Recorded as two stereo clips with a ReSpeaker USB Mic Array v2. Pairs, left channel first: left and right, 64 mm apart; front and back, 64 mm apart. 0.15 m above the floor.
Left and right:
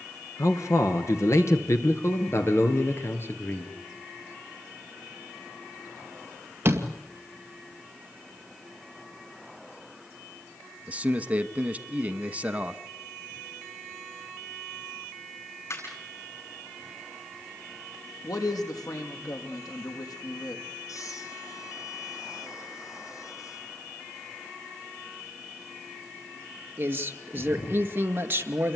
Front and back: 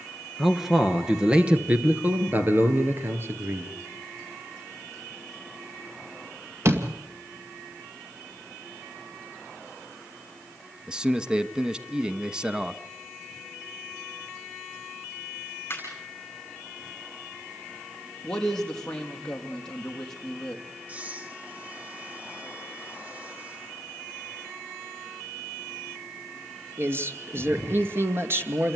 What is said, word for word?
How far do the later Biblical and Babylonian accounts agree? As soon as they had finished eating, they set off. What is the frame of government under which we live? Is, is there anything much more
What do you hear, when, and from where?
0.4 s a man speaking: 90° left, 2.5 m; by 3.8 s 140° left, 3.5 m
6.7 s a door slam: 140° right, 2 m
10.9 s a man speaking: 120° right, 1.2 m
15.7 s laughter: 55° left, 8 m
18.2 s a man speaking: 75° left, 4.5 m
20.9 s breathing: 115° left, 3 m
26.8 s a man speaking: 140° right, 2 m